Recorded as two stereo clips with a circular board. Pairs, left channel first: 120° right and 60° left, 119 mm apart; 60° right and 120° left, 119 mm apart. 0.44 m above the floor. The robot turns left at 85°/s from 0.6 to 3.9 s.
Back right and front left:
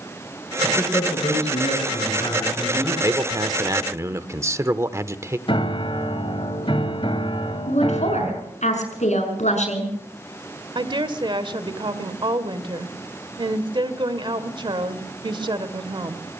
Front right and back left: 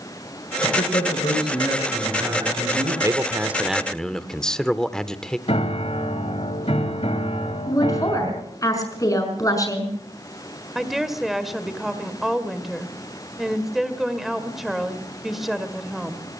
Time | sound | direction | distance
0.6 | a man speaking | 35° right | 7.5 m
3.0 | a man speaking | 95° left | 1.0 m
5.5 | a piano | 85° right | 2 m
7.7 | a woman speaking | 120° right | 6 m
10.8 | a woman speaking | 35° left | 1.9 m